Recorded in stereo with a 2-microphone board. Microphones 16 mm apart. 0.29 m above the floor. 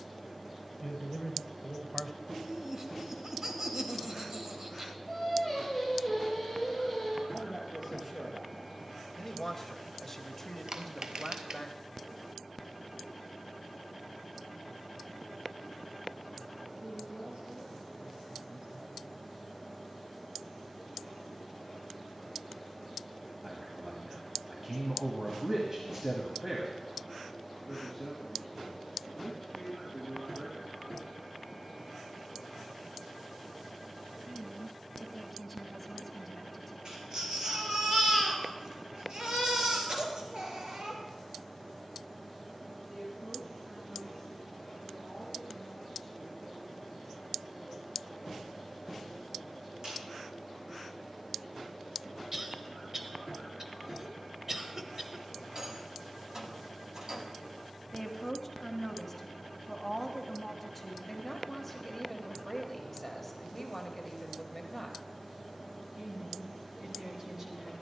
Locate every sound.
0.8 s a man speaking: centre (ahead or behind), 1.1 m
2.2 s laughter: 30° right (ahead or behind), 1.1 m
5.1 s singing: 10° right (ahead or behind), 4.5 m
7.3 s a man speaking: 20° right (ahead or behind), 5 m
9.2 s a man speaking: 20° left (ahead or behind), 1.0 m
10.7 s crushing: 60° right (ahead or behind), 0.8 m
16.8 s a woman speaking: 70° right (ahead or behind), 3.5 m
23.4 s a man speaking: 25° right (ahead or behind), 1.5 m
27.6 s a man speaking: centre (ahead or behind), 3.5 m
34.3 s a woman speaking: 5° right (ahead or behind), 1.7 m
36.9 s a baby crying: 50° right (ahead or behind), 3 m
42.9 s a woman speaking: 10° right (ahead or behind), 6 m
49.8 s a snare drum: 50° right (ahead or behind), 5.5 m
52.3 s a cough: 20° right (ahead or behind), 0.9 m
55.5 s a rattle: 35° right (ahead or behind), 1.3 m
57.9 s a woman speaking: 10° left (ahead or behind), 1.6 m
61.0 s a woman speaking: 15° left (ahead or behind), 1.2 m
66.0 s a woman speaking: 30° right (ahead or behind), 2.5 m